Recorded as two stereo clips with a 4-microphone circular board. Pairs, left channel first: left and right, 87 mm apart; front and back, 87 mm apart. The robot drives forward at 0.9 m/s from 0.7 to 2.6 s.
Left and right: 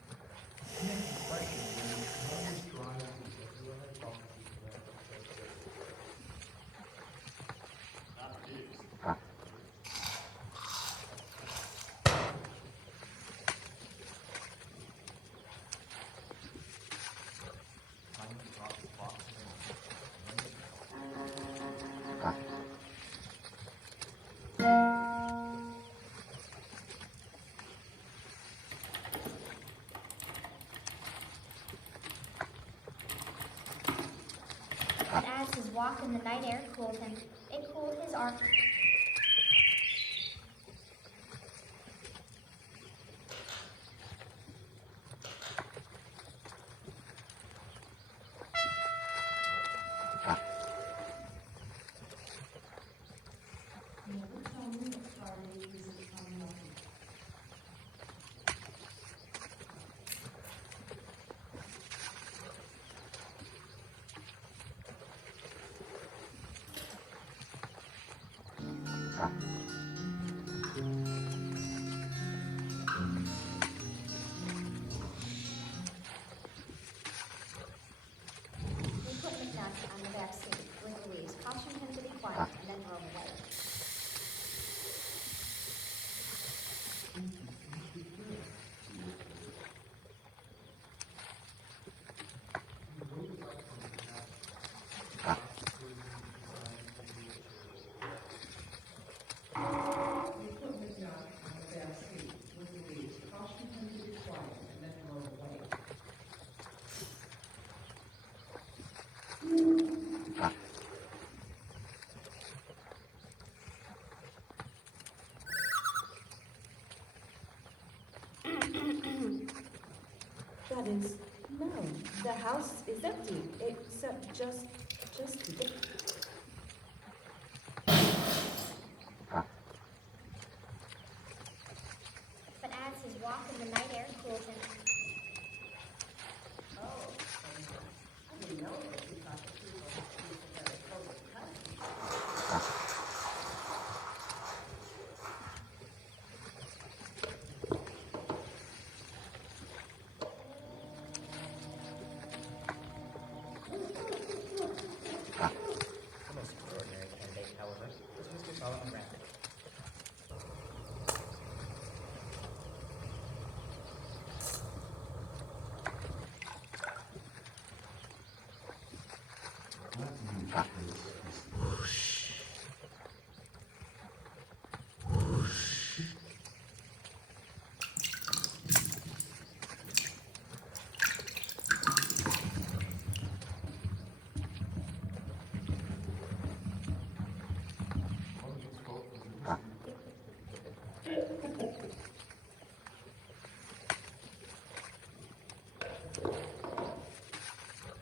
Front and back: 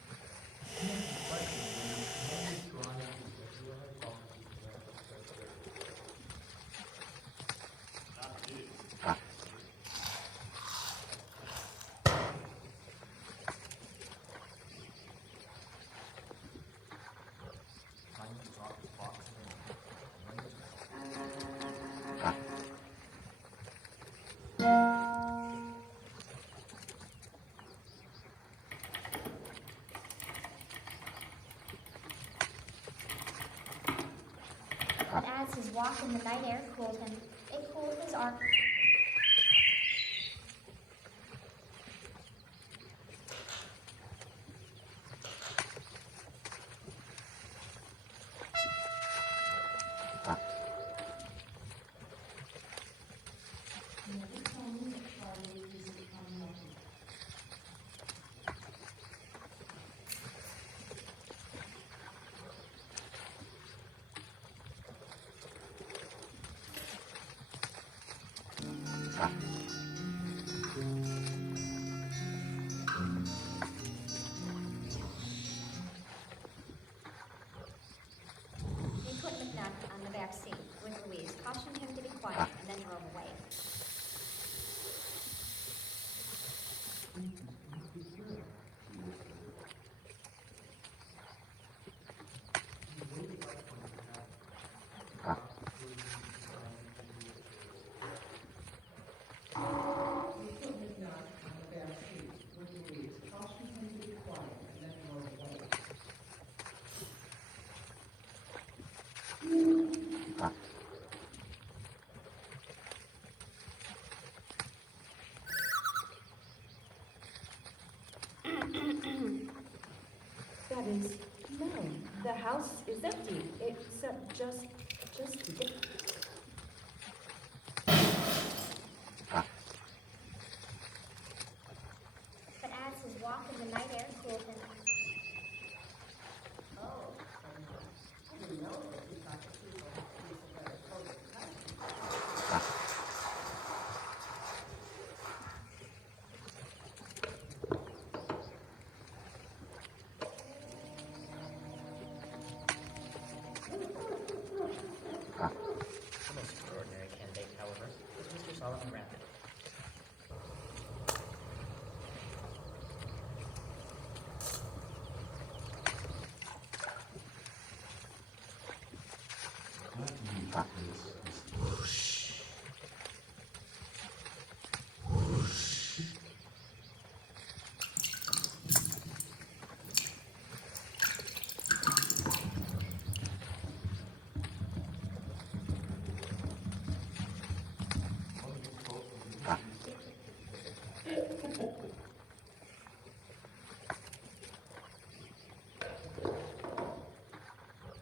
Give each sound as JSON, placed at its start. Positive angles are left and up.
{"t": 0.6, "sound": "a man speaking", "azimuth_deg": -175, "distance_m": 1.4}
{"t": 3.3, "sound": "a man speaking", "azimuth_deg": -55, "distance_m": 1.3}
{"t": 8.2, "sound": "a man speaking", "azimuth_deg": -145, "distance_m": 2.5}
{"t": 9.8, "sound": "chewing", "azimuth_deg": -175, "distance_m": 3.0}
{"t": 12.1, "sound": "a gunshot", "azimuth_deg": 180, "distance_m": 0.8}
{"t": 18.2, "sound": "a man speaking", "azimuth_deg": -25, "distance_m": 1.2}
{"t": 20.9, "sound": "a violin", "azimuth_deg": -120, "distance_m": 1.9}
{"t": 24.6, "sound": "a guitar", "azimuth_deg": -25, "distance_m": 4.0}
{"t": 28.7, "sound": "typing on a keyboard", "azimuth_deg": -70, "distance_m": 0.9}
{"t": 35.1, "sound": "a woman speaking", "azimuth_deg": 155, "distance_m": 1.4}
{"t": 38.4, "sound": "a bird", "azimuth_deg": -75, "distance_m": 0.5}
{"t": 43.3, "sound": "a camera shutter", "azimuth_deg": -65, "distance_m": 4.5}
{"t": 48.5, "sound": "a trumpet", "azimuth_deg": 170, "distance_m": 0.8}
{"t": 54.0, "sound": "a woman speaking", "azimuth_deg": -50, "distance_m": 3.5}
{"t": 60.1, "sound": "keys jangling", "azimuth_deg": -155, "distance_m": 1.5}
{"t": 66.7, "sound": "dishes clattering", "azimuth_deg": -130, "distance_m": 3.0}
{"t": 68.6, "sound": "a guitar", "azimuth_deg": -155, "distance_m": 2.5}
{"t": 74.8, "sound": "a whoosh", "azimuth_deg": -20, "distance_m": 2.0}
{"t": 79.0, "sound": "a woman speaking", "azimuth_deg": -85, "distance_m": 1.4}
{"t": 83.5, "sound": "frying", "azimuth_deg": -25, "distance_m": 2.5}
{"t": 87.1, "sound": "a man speaking", "azimuth_deg": 160, "distance_m": 6.0}
{"t": 92.9, "sound": "a man speaking", "azimuth_deg": -55, "distance_m": 2.0}
{"t": 98.0, "sound": "a squeak", "azimuth_deg": -30, "distance_m": 1.9}
{"t": 100.4, "sound": "a woman speaking", "azimuth_deg": 180, "distance_m": 6.0}
{"t": 106.8, "sound": "a dropped coin", "azimuth_deg": 175, "distance_m": 2.0}
{"t": 109.4, "sound": "a shout", "azimuth_deg": -170, "distance_m": 3.5}
{"t": 115.5, "sound": "a ringtone", "azimuth_deg": -145, "distance_m": 0.6}
{"t": 118.4, "sound": "throat clearing", "azimuth_deg": 125, "distance_m": 0.6}
{"t": 120.7, "sound": "a woman speaking", "azimuth_deg": -135, "distance_m": 1.1}
{"t": 124.6, "sound": "a crack", "azimuth_deg": -110, "distance_m": 1.2}
{"t": 127.9, "sound": "breaking glass", "azimuth_deg": -135, "distance_m": 5.5}
{"t": 132.6, "sound": "a woman speaking", "azimuth_deg": -25, "distance_m": 0.9}
{"t": 134.9, "sound": "a chime", "azimuth_deg": -175, "distance_m": 1.0}
{"t": 136.8, "sound": "a woman speaking", "azimuth_deg": 180, "distance_m": 1.4}
{"t": 141.8, "sound": "crushing", "azimuth_deg": -35, "distance_m": 4.0}
{"t": 147.2, "sound": "a toilet flushing", "azimuth_deg": -75, "distance_m": 0.7}
{"t": 150.3, "sound": "singing", "azimuth_deg": 170, "distance_m": 1.1}
{"t": 153.7, "sound": "a squeak", "azimuth_deg": -95, "distance_m": 4.5}
{"t": 156.3, "sound": "a man speaking", "azimuth_deg": -90, "distance_m": 1.4}
{"t": 160.3, "sound": "a splash", "azimuth_deg": -60, "distance_m": 0.5}
{"t": 166.4, "sound": "dripping", "azimuth_deg": -10, "distance_m": 0.6}
{"t": 169.9, "sound": "a man speaking", "azimuth_deg": 165, "distance_m": 1.7}
{"t": 171.5, "sound": "a whoosh", "azimuth_deg": 165, "distance_m": 0.6}
{"t": 177.8, "sound": "dripping", "azimuth_deg": -10, "distance_m": 0.9}
{"t": 182.2, "sound": "typing on a keyboard", "azimuth_deg": -145, "distance_m": 1.4}
{"t": 188.3, "sound": "a man speaking", "azimuth_deg": 165, "distance_m": 2.0}
{"t": 189.9, "sound": "laughter", "azimuth_deg": 85, "distance_m": 0.9}
{"t": 195.8, "sound": "a toilet flushing", "azimuth_deg": -145, "distance_m": 1.7}